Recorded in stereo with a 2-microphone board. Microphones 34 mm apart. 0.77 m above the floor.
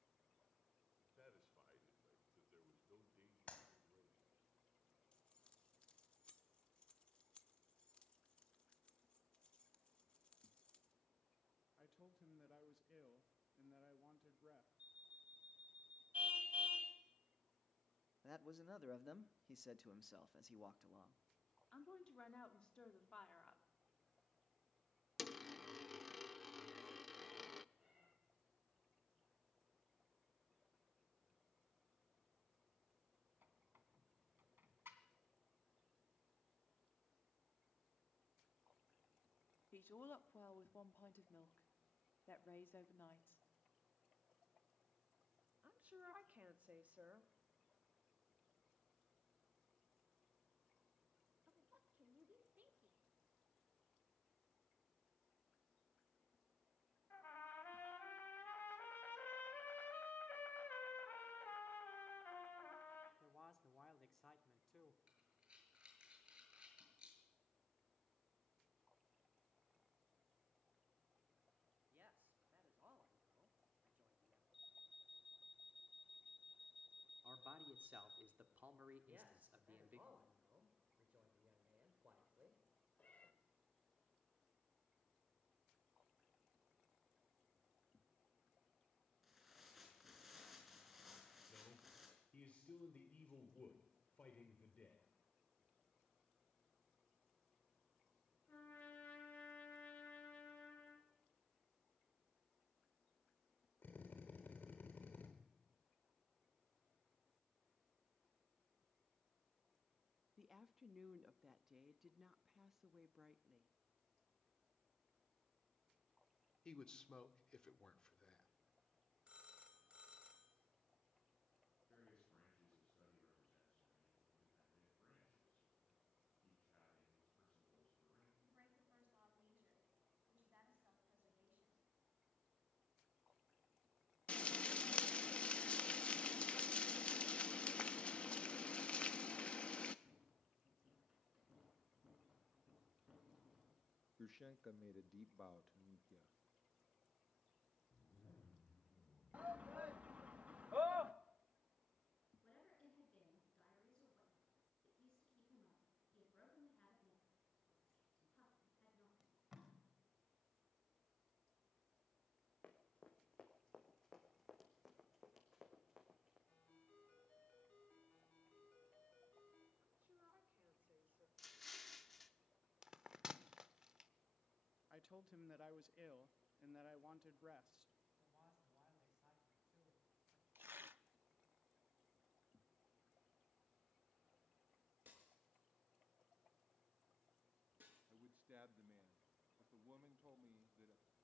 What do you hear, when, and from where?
1.2 s a man speaking: 5° right (ahead or behind), 2.5 m; by 4.5 s 75° right (ahead or behind), 3.5 m
3.5 s a clap: 35° left (ahead or behind), 3 m
5.1 s keys jangling: 30° left (ahead or behind), 1.0 m
11.8 s a man speaking: 5° right (ahead or behind), 0.9 m
14.8 s an alarm clock: 30° right (ahead or behind), 4.5 m
16.1 s a car horn: 40° right (ahead or behind), 3 m
18.2 s a man speaking: 10° right (ahead or behind), 0.7 m
21.7 s a woman speaking: 25° left (ahead or behind), 2 m
25.2 s a dropped coin: centre (ahead or behind), 0.6 m
27.8 s a cat meowing: 25° right (ahead or behind), 9.5 m
33.4 s a squeak: 80° right, 2.0 m
39.7 s a woman speaking: 70° left (ahead or behind), 1.1 m
45.6 s a woman speaking: 45° right (ahead or behind), 1.5 m
51.5 s a woman speaking: 55° right (ahead or behind), 2.0 m
57.1 s a trumpet: 75° left (ahead or behind), 2.5 m
63.2 s a man speaking: 10° left (ahead or behind), 1.6 m
65.1 s breathing: 30° right (ahead or behind), 7 m
71.9 s a man speaking: 60° right (ahead or behind), 2 m
74.5 s an alarm: 5° right (ahead or behind), 1.6 m
77.2 s a man speaking: 55° right (ahead or behind), 1.6 m
79.1 s a man speaking: 45° right (ahead or behind), 3 m
83.0 s a cat meowing: 45° left (ahead or behind), 1.7 m
89.2 s tearing paper: 5° right (ahead or behind), 6.5 m
91.5 s a man speaking: 40° left (ahead or behind), 2.5 m
98.5 s a trumpet: 60° left (ahead or behind), 9 m
103.8 s a drill: 60° left (ahead or behind), 3.5 m
110.4 s a woman speaking: 10° right (ahead or behind), 0.7 m
116.7 s a man speaking: 25° left (ahead or behind), 1.5 m
119.3 s a phone ringing: 30° right (ahead or behind), 2.5 m
121.9 s a man speaking: 30° left (ahead or behind), 7.5 m
128.4 s a woman speaking: 55° right (ahead or behind), 6.5 m
134.3 s frying: 35° left (ahead or behind), 0.8 m
140.1 s a rattle: 15° right (ahead or behind), 9.5 m
144.2 s a man speaking: 5° right (ahead or behind), 0.6 m
147.9 s a zipper: 85° left, 7 m
149.3 s a shout: 45° right (ahead or behind), 1.0 m
152.4 s a woman speaking: 30° left (ahead or behind), 9 m
159.2 s tape being pulled: 15° right (ahead or behind), 3.5 m
162.6 s running footsteps: 50° left (ahead or behind), 3 m; by 166.4 s 20° right (ahead or behind), 4 m
166.5 s a ringtone: 50° left (ahead or behind), 6.5 m
169.8 s a woman speaking: 55° right (ahead or behind), 2.5 m
171.4 s an explosion: 5° left (ahead or behind), 1.3 m
172.8 s a bell: 20° right (ahead or behind), 0.8 m
174.9 s a man speaking: 20° right (ahead or behind), 0.6 m
178.2 s a man speaking: 20° right (ahead or behind), 6 m
180.6 s tearing paper: 80° right, 0.5 m
185.1 s breaking glass: 60° right (ahead or behind), 6.5 m
188.1 s a man speaking: 45° right (ahead or behind), 1.0 m